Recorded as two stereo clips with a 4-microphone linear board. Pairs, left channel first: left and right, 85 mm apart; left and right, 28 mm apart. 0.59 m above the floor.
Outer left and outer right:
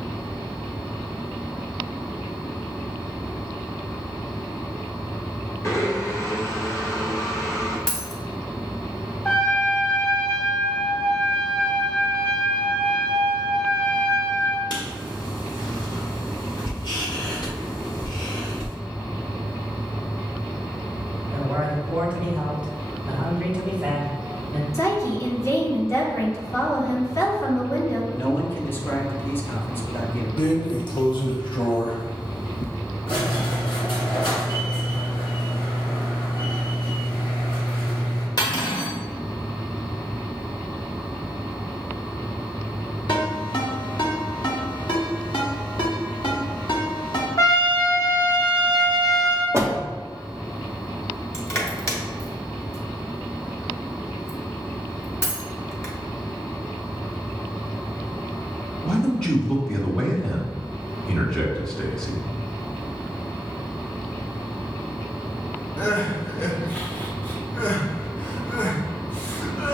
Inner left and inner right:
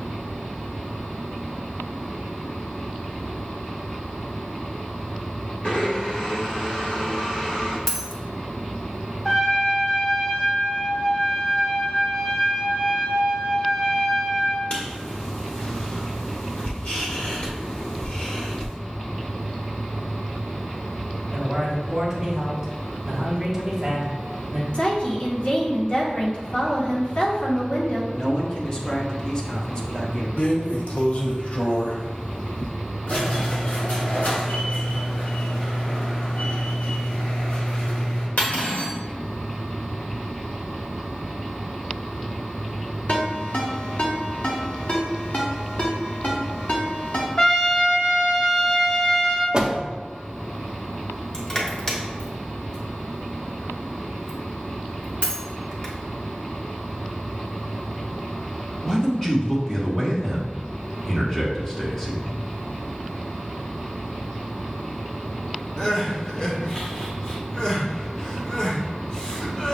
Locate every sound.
5.6 s a blender: 35° left (ahead or behind), 1.5 m
7.9 s a dropped coin: 5° left (ahead or behind), 1.0 m
9.2 s a trumpet: 25° left (ahead or behind), 1.2 m
14.7 s writing: 60° left (ahead or behind), 1.4 m
21.3 s a man speaking: 15° right (ahead or behind), 1.5 m
24.7 s a woman speaking: 35° left (ahead or behind), 1.1 m
28.1 s a man speaking: 25° left (ahead or behind), 0.8 m
30.4 s a drawer: 65° left (ahead or behind), 0.6 m
33.1 s a squeak: 80° left, 1.6 m
38.4 s cutlery clinking: 60° left (ahead or behind), 1.3 m
43.1 s a ringtone: 80° left, 1.6 m
47.4 s a trumpet: 40° left (ahead or behind), 0.8 m
49.5 s a door slam: 30° right (ahead or behind), 0.5 m
51.3 s crushing: 30° left (ahead or behind), 1.2 m
55.2 s a dropped coin: 30° left (ahead or behind), 2 m
58.8 s a man speaking: 10° left (ahead or behind), 1.2 m
65.8 s crying: 20° left (ahead or behind), 0.9 m